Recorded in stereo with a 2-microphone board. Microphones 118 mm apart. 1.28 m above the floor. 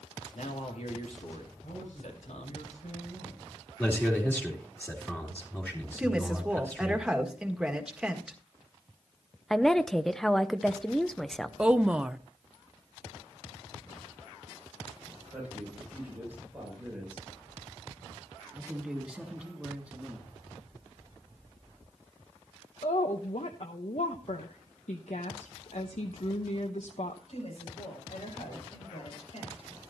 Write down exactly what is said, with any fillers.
Now I'll hear your story, said Tom. Let's hear the history, said Franz, motioning to Missus Wolfe at her house in Greenwich, Kent. I meditated how I could best amuse myself. Omar. I can do seventy words a minute. Oh, what a whopper, he gasped as he drew near the spot. To Missus Wolfe at her house in Greenwich, Kent.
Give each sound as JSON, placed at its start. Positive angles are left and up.
{"t": 0.3, "sound": "a man speaking", "side_deg": 80, "distance_m": 2.5}
{"t": 1.6, "sound": "a man speaking", "side_deg": 80, "distance_m": 5.5}
{"t": 3.8, "sound": "a man speaking", "side_deg": 15, "distance_m": 2.5}
{"t": 6.0, "sound": "a woman speaking", "side_deg": -5, "distance_m": 1.6}
{"t": 9.5, "sound": "a woman speaking", "side_deg": 5, "distance_m": 0.7}
{"t": 11.6, "sound": "a woman speaking", "side_deg": -10, "distance_m": 0.5}
{"t": 15.3, "sound": "a man speaking", "side_deg": -15, "distance_m": 6.5}
{"t": 18.5, "sound": "a man speaking", "side_deg": -5, "distance_m": 2.0}
{"t": 22.8, "sound": "a woman speaking", "side_deg": 70, "distance_m": 0.8}
{"t": 27.3, "sound": "a woman speaking", "side_deg": 55, "distance_m": 6.5}